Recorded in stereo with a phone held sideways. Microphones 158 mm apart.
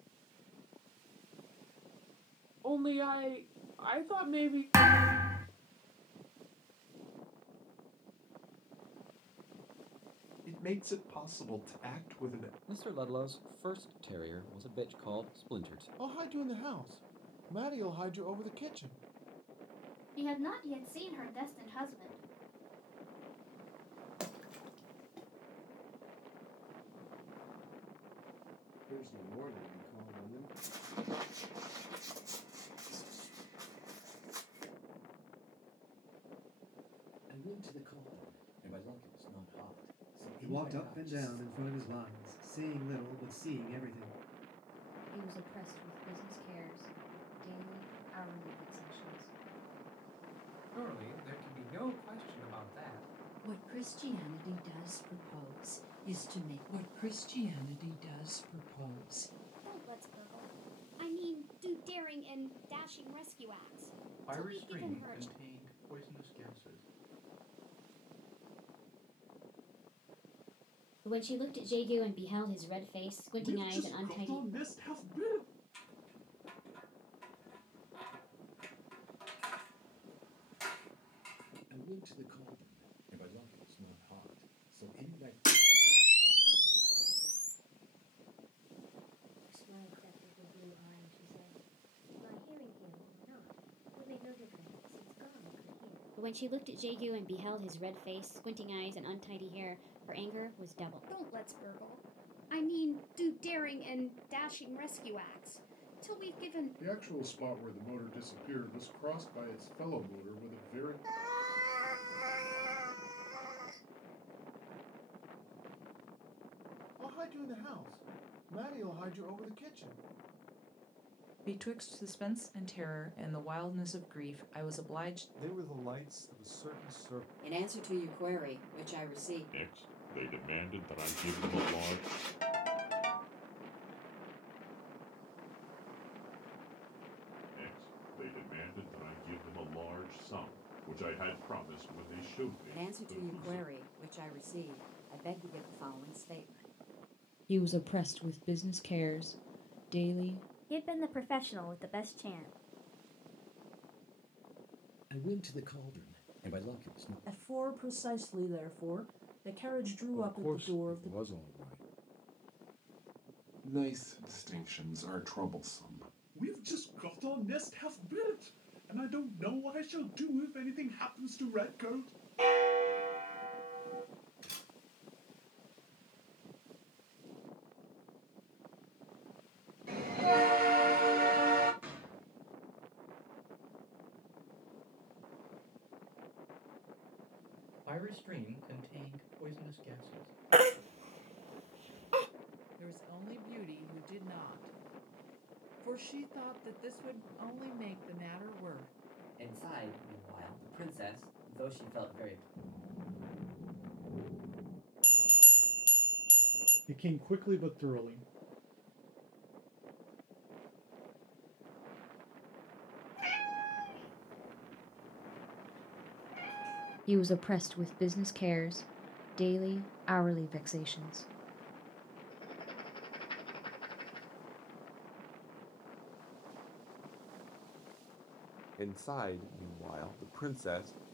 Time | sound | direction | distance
2.6 | a woman speaking | 30° right (ahead or behind) | 0.7 m
4.7 | a thud | 20° right (ahead or behind) | 0.7 m
10.5 | a man speaking | 10° left (ahead or behind) | 1.4 m
12.7 | a man speaking | 30° right (ahead or behind) | 0.5 m
16.0 | a man speaking | 35° right (ahead or behind) | 0.6 m
20.2 | a woman speaking | 10° left (ahead or behind) | 2.5 m
24.2 | a splash | 5° right (ahead or behind) | 1.1 m
28.9 | a man speaking | 70° left (ahead or behind) | 1.3 m
30.6 | a squeak | 20° right (ahead or behind) | 0.9 m
37.3 | a man speaking | 80° left | 1.5 m
40.4 | a man speaking | 80° right | 2 m
45.1 | a woman speaking | 10° left (ahead or behind) | 2.5 m
50.8 | a man speaking | centre (ahead or behind) | 2.5 m
53.4 | a woman speaking | centre (ahead or behind) | 2 m
56.7 | a woman speaking | 70° left (ahead or behind) | 1.4 m
59.6 | a woman speaking | 40° right (ahead or behind) | 0.7 m
64.3 | a man speaking | 10° left (ahead or behind) | 2.5 m
71.0 | a woman speaking | 35° left (ahead or behind) | 1.4 m
73.4 | a man speaking | 20° left (ahead or behind) | 2.5 m
75.7 | scissors | 5° left (ahead or behind) | 1.7 m
81.7 | a man speaking | 75° right (ahead or behind) | 1.3 m
85.5 | a camera shutter | 55° left (ahead or behind) | 1.1 m
89.5 | a woman speaking | 75° right (ahead or behind) | 2.5 m
96.2 | a woman speaking | 45° right (ahead or behind) | 0.5 m
101.1 | a woman speaking | 60° left (ahead or behind) | 0.7 m
106.8 | a man speaking | 80° left | 1.4 m
111.0 | a cat meowing | 25° right (ahead or behind) | 0.7 m
117.0 | a man speaking | 40° right (ahead or behind) | 1.4 m
121.5 | a woman speaking | 5° left (ahead or behind) | 0.9 m
125.4 | a man speaking | 25° right (ahead or behind) | 0.9 m
127.4 | a woman speaking | 50° right (ahead or behind) | 1.8 m
129.5 | a man speaking | 45° left (ahead or behind) | 0.7 m
131.0 | a squeak | centre (ahead or behind) | 2.5 m
132.4 | a ringtone | 55° left (ahead or behind) | 1.0 m
137.6 | a man speaking | 25° left (ahead or behind) | 1.3 m
142.7 | a woman speaking | 15° right (ahead or behind) | 1.0 m
147.5 | a woman speaking | 45° left (ahead or behind) | 0.6 m
150.7 | a woman speaking | 15° left (ahead or behind) | 0.5 m
155.1 | a man speaking | 75° left (ahead or behind) | 0.7 m
157.3 | a woman speaking | 15° right (ahead or behind) | 1.0 m
160.2 | a man speaking | 10° left (ahead or behind) | 0.5 m
163.6 | a man speaking | 20° right (ahead or behind) | 1.1 m
166.3 | a man speaking | 85° right | 1.5 m
172.4 | a bell | 45° right (ahead or behind) | 1.1 m
174.4 | a camera shutter | 90° left | 1.9 m
179.9 | a bell | 70° right (ahead or behind) | 1.2 m
181.8 | a gunshot | 10° right (ahead or behind) | 1.0 m
187.9 | a man speaking | 60° right (ahead or behind) | 1.5 m
190.5 | a baby crying | 45° right (ahead or behind) | 0.5 m
192.8 | a woman speaking | 65° right (ahead or behind) | 0.7 m
199.4 | a man speaking | 60° right (ahead or behind) | 2.5 m
202.6 | breathing | 50° left (ahead or behind) | 0.7 m
205.0 | a bell | 25° left (ahead or behind) | 0.6 m
206.9 | a man speaking | 65° right (ahead or behind) | 0.6 m
213.2 | a cat meowing | 45° left (ahead or behind) | 1.6 m
217.1 | a woman speaking | 5° left (ahead or behind) | 0.5 m
222.3 | writing | 35° left (ahead or behind) | 0.6 m
228.8 | a man speaking | 25° left (ahead or behind) | 0.5 m